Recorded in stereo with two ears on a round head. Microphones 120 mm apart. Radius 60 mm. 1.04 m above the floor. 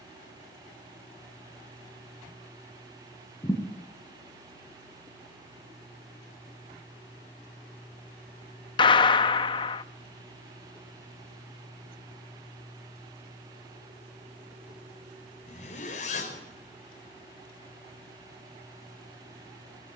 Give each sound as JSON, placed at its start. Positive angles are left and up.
{"t": 3.4, "sound": "a thud", "side_deg": 15, "distance_m": 4.0}
{"t": 8.8, "sound": "a gunshot", "side_deg": 35, "distance_m": 0.7}
{"t": 15.5, "sound": "a zipper", "side_deg": 60, "distance_m": 5.0}